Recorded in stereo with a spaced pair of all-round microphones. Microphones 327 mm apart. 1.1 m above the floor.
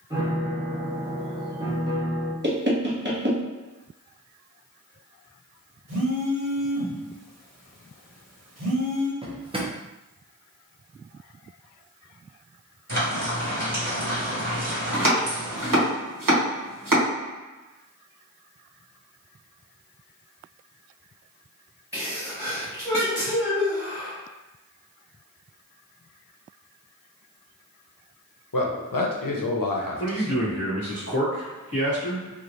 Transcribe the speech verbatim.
Well, that is all I have. What are you doing here, Missus Quirk? He asked her.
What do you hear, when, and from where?
0.1 s a piano: 15° right (ahead or behind), 0.8 m
2.4 s knocking: 35° right (ahead or behind), 0.7 m
5.9 s a phone buzzing: 75° right (ahead or behind), 1.4 m
9.2 s a drawer: 15° right (ahead or behind), 0.5 m
12.9 s frying: 60° right (ahead or behind), 1.7 m
14.9 s chopping: 80° right, 1.2 m
21.9 s a sneeze: 5° left (ahead or behind), 1.3 m
28.5 s a man speaking: 85° left, 0.6 m
30.0 s a man speaking: 45° right (ahead or behind), 1.7 m